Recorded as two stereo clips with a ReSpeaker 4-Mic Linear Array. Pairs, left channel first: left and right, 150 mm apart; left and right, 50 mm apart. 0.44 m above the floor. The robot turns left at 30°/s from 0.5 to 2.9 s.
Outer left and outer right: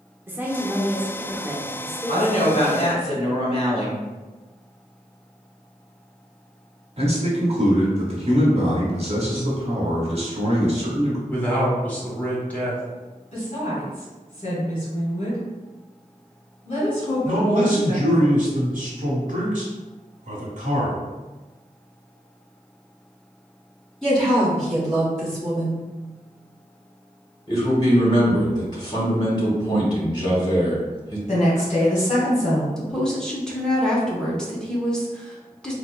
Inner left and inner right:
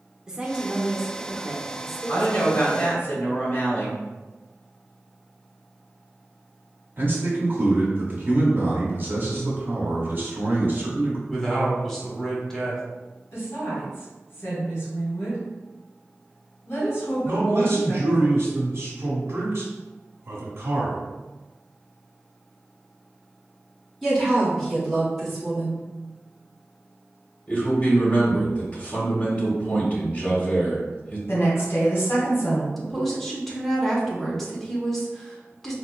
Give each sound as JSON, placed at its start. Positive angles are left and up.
{"t": 0.3, "sound": "a woman speaking", "side_deg": -15, "distance_m": 0.7}
{"t": 2.1, "sound": "a woman speaking", "side_deg": 50, "distance_m": 1.3}
{"t": 7.0, "sound": "a man speaking", "side_deg": -45, "distance_m": 1.1}
{"t": 11.3, "sound": "a man speaking", "side_deg": 10, "distance_m": 1.1}
{"t": 13.3, "sound": "a woman speaking", "side_deg": 45, "distance_m": 2.0}
{"t": 17.2, "sound": "a man speaking", "side_deg": -60, "distance_m": 1.4}
{"t": 24.0, "sound": "a woman speaking", "side_deg": 5, "distance_m": 1.5}
{"t": 27.5, "sound": "a man speaking", "side_deg": 30, "distance_m": 0.9}
{"t": 31.3, "sound": "a woman speaking", "side_deg": 50, "distance_m": 1.8}
{"t": 32.8, "sound": "a woman speaking", "side_deg": 5, "distance_m": 0.7}